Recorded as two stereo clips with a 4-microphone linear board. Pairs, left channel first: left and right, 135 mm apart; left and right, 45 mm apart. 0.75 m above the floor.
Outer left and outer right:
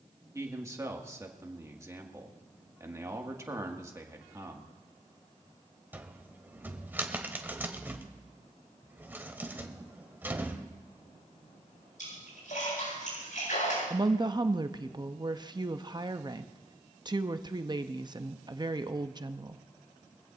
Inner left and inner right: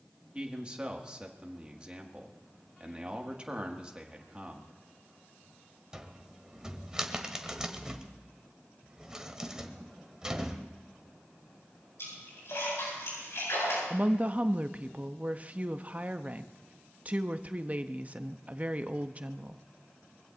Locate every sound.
0.3 s a man speaking: 20° right (ahead or behind), 1.6 m
5.9 s a cupboard door: 15° right (ahead or behind), 1.1 m
12.0 s a splash: 65° left (ahead or behind), 9 m
13.9 s a woman speaking: 30° right (ahead or behind), 0.7 m